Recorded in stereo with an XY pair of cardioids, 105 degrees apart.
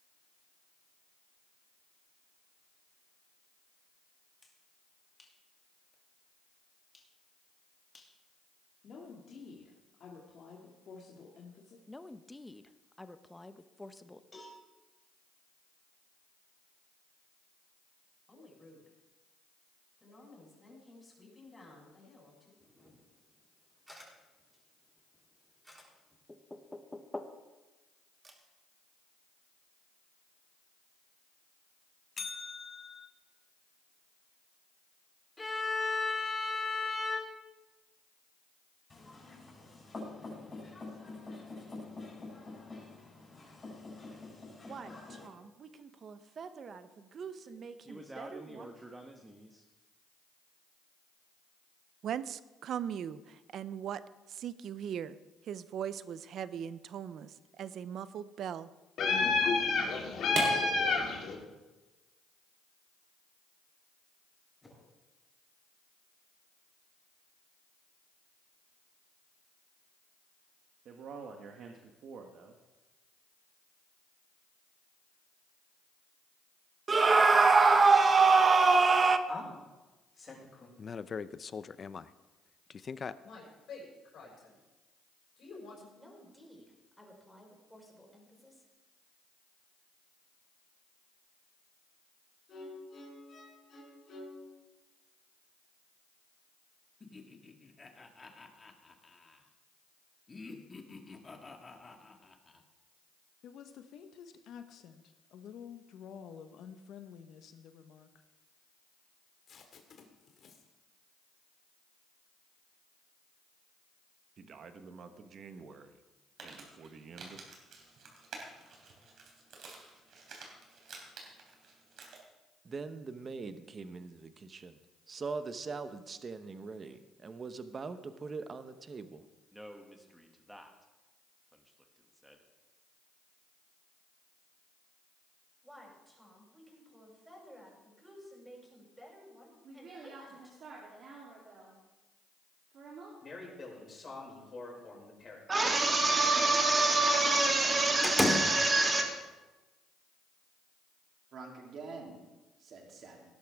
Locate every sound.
4.4 s a finger snap: 25° left, 2.5 m
8.8 s a woman speaking: 45° left, 2.5 m
11.9 s a woman speaking: 5° left, 0.8 m
14.3 s a cowbell: 20° left, 5.5 m
18.3 s a woman speaking: 15° left, 8 m
22.6 s a camera shutter: 5° right, 7 m
26.3 s knocking: 5° left, 1.1 m
28.2 s a camera shutter: 35° right, 2.5 m
32.2 s a bell: 30° left, 1.2 m
35.4 s a violin: 15° left, 1.8 m
38.9 s knocking: 25° left, 7 m
44.6 s a woman speaking: 50° right, 0.9 m
47.9 s a man speaking: 20° right, 1.3 m
52.0 s a woman speaking: 65° right, 0.5 m
59.0 s a scream: 60° left, 3.5 m
60.4 s a clap: 55° right, 4 m
64.6 s a whoosh: 10° left, 8.5 m
70.8 s a man speaking: 65° right, 1.2 m
76.9 s a scream: 35° right, 1.0 m
79.3 s a woman speaking: 25° left, 6.5 m
80.8 s a man speaking: 35° left, 0.6 m
83.2 s a man speaking: 60° left, 5.5 m
86.0 s a woman speaking: 5° right, 4.5 m
92.5 s a violin: 45° left, 4.5 m
97.0 s laughter: 25° left, 1.9 m
103.4 s a woman speaking: 65° left, 1.2 m
109.5 s tape being pulled: 50° left, 2 m
114.4 s a man speaking: 55° right, 1.2 m
116.4 s crumpling: 65° right, 3.5 m
122.7 s a man speaking: 40° right, 0.9 m
129.5 s a man speaking: 5° right, 2 m
135.6 s a woman speaking: 10° right, 7 m
139.6 s a woman speaking: 65° right, 3 m
143.2 s a man speaking: 30° left, 6 m
145.5 s a scream: 30° right, 3 m
148.0 s a door slam: 5° left, 2.0 m
151.3 s a man speaking: 60° right, 3 m